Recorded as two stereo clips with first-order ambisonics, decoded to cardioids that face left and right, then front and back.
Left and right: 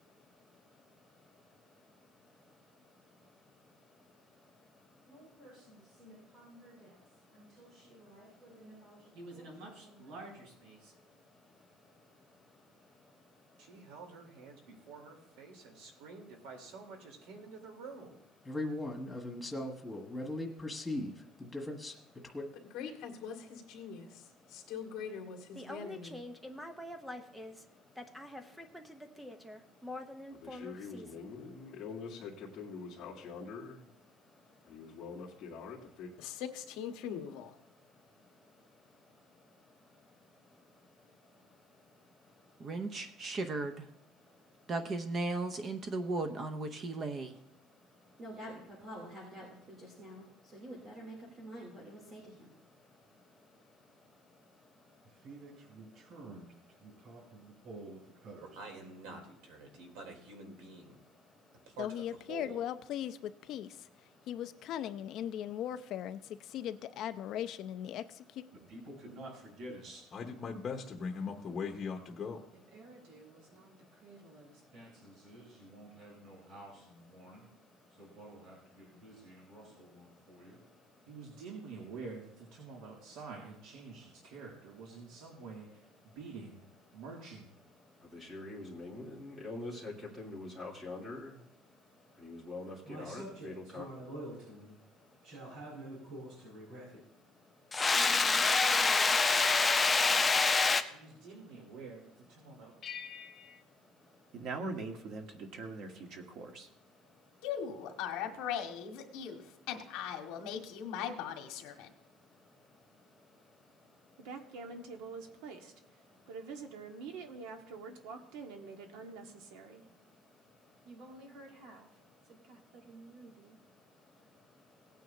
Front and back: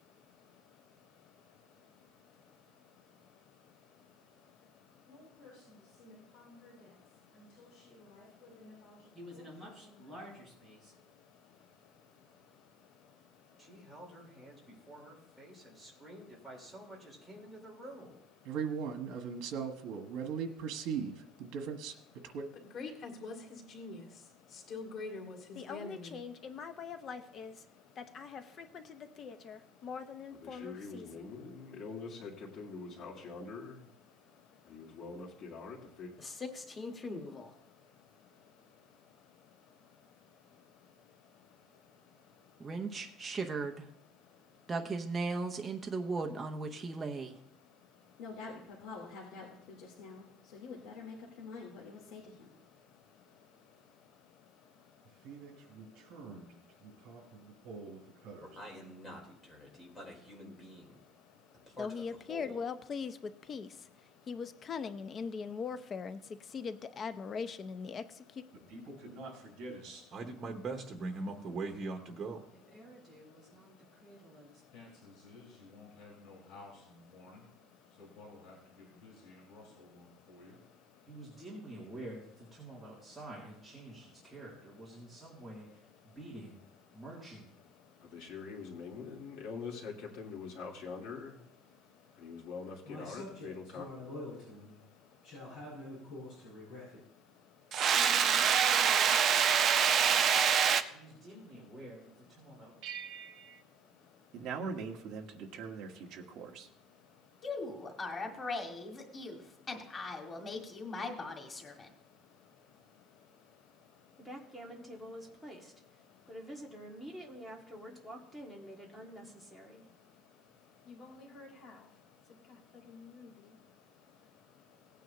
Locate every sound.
5.0 s a woman speaking: 30° right, 7 m
9.1 s a man speaking: 80° right, 7 m
13.6 s a man speaking: 90° right, 3.5 m
18.4 s a man speaking: 175° left, 1.3 m
22.5 s a woman speaking: 50° left, 2 m
25.6 s a woman speaking: 5° right, 0.8 m
30.3 s a man speaking: 35° left, 2 m
36.2 s a man speaking: 70° left, 1.2 m
42.6 s a woman speaking: 125° right, 0.7 m
48.2 s a woman speaking: 25° right, 3 m
55.0 s a man speaking: 145° right, 4.5 m
58.4 s a man speaking: 75° right, 3.5 m
61.8 s a woman speaking: 60° left, 0.5 m
68.5 s a man speaking: 140° right, 5.5 m
70.1 s a man speaking: 140° left, 1.0 m
72.5 s a woman speaking: 90° right, 6.5 m
74.7 s a man speaking: 35° right, 4 m
81.1 s a man speaking: 100° right, 2 m
88.0 s a man speaking: 10° right, 3 m
92.8 s a man speaking: 50° right, 6 m
97.7 s a scream: 160° left, 0.7 m
100.9 s a man speaking: 95° right, 3 m
102.8 s a bell: 145° left, 0.7 m
104.3 s a man speaking: 135° right, 1.3 m
107.4 s a woman speaking: 70° left, 1.7 m
114.2 s a woman speaking: 90° right, 1.7 m
120.8 s a woman speaking: 50° right, 2.5 m